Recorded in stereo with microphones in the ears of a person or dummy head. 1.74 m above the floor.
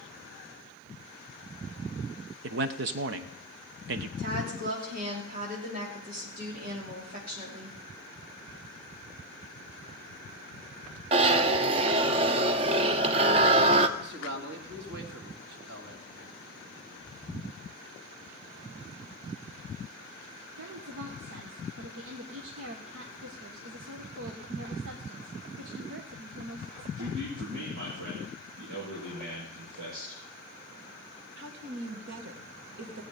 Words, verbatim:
It went this morning, and you... Todd's gloved hand patted the neck of the subdued animal affectionately. Mister Brownlee, please wait for Mister Pellet. There is a vault says that at the end of each hair of a cat's whiskers is a sort of gold with nervous substance, which converts it into a most... You do for me, my friend, the elderly man confessed. How can you better if the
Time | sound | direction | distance
2.4 | a man speaking | 60° right (ahead or behind) | 0.9 m
4.2 | a woman speaking | 50° right (ahead or behind) | 3.5 m
11.1 | a zipper | 25° right (ahead or behind) | 0.8 m
14.0 | a man speaking | 55° right (ahead or behind) | 2.5 m
20.6 | a woman speaking | 70° right (ahead or behind) | 1.2 m
27.0 | a man speaking | 75° right (ahead or behind) | 3.5 m
31.4 | a woman speaking | 60° right (ahead or behind) | 1.6 m